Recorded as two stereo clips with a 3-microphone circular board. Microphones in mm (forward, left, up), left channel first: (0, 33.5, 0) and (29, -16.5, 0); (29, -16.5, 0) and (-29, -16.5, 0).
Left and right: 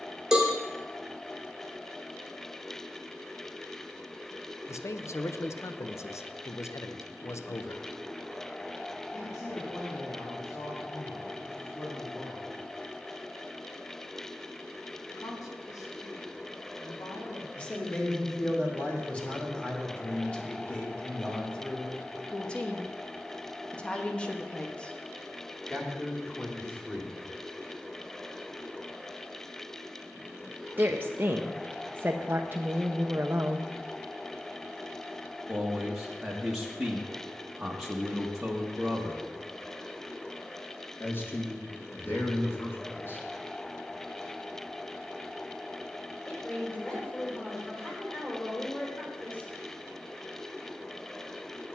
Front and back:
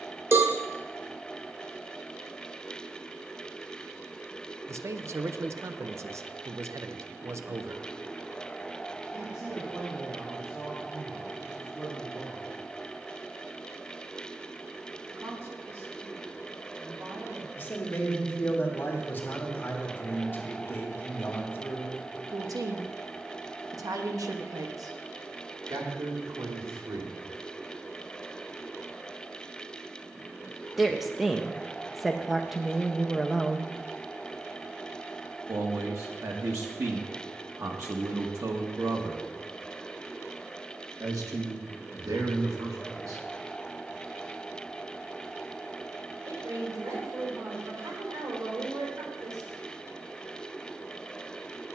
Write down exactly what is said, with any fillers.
The space of Sir Richmond's confidences, it was evident, was over. He could see it plainly now, and saw it anyway, which was where we were. The concert disappeared, and finally I said it made him feel that life was not an idle dream to be gaped and yawned through. fourteen. Italian sugar cakes. Chapter twenty-three. Dearest thing, said Clark to me when we were alone. Always at his feet hops a little-toed brother. As to there in the first place. It rained dreadfully hard for half an hour while we were at breakfast.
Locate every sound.
0.3 s a cowbell: 140° right, 1.3 m
4.7 s a man speaking: 150° left, 0.6 m
9.1 s a man speaking: 105° left, 3 m
15.1 s a woman speaking: 130° left, 1.8 m
17.6 s a man speaking: 55° left, 2 m
22.3 s a woman speaking: 165° right, 1.1 m
25.7 s a man speaking: 170° right, 2.5 m
30.8 s a woman speaking: 95° right, 0.5 m
35.5 s a man speaking: 145° right, 1.0 m
41.0 s a man speaking: 170° left, 1.9 m
46.3 s a woman speaking: 175° right, 3.5 m